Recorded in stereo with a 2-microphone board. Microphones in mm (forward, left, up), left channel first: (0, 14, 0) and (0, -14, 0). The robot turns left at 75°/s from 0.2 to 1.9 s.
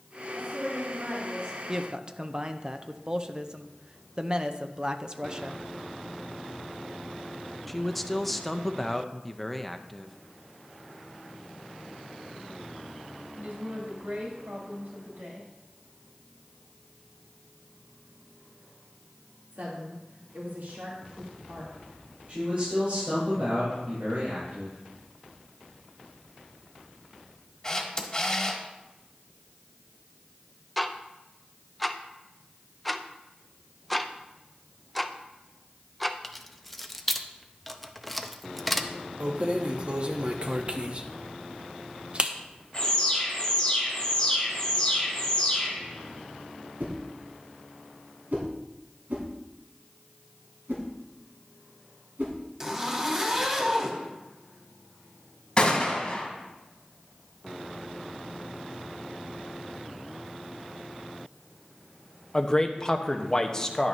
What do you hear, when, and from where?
0.3 s a woman speaking: 30° left, 3.5 m; by 1.6 s 65° right, 3.5 m
1.7 s a woman speaking: 20° right (ahead or behind), 0.6 m; by 5.6 s 25° right (ahead or behind), 0.6 m
7.7 s a man speaking: centre (ahead or behind), 0.6 m
13.4 s a woman speaking: 80° right, 4 m
19.5 s a woman speaking: 70° right (ahead or behind), 3 m
22.3 s a man speaking: 35° right (ahead or behind), 5.5 m
27.6 s a camera shutter: 20° left (ahead or behind), 1.2 m
30.8 s ticking: centre (ahead or behind), 0.5 m
36.2 s keys jangling: 5° left (ahead or behind), 0.6 m
39.2 s keys jangling: 40° right (ahead or behind), 0.7 m
42.7 s an alarm: 20° left (ahead or behind), 3.5 m
46.8 s a whoosh: 60° right (ahead or behind), 3 m
52.6 s a zipper: 20° right (ahead or behind), 1.6 m
55.6 s a gunshot: 35° left (ahead or behind), 1.9 m
62.3 s a man speaking: 20° left (ahead or behind), 0.9 m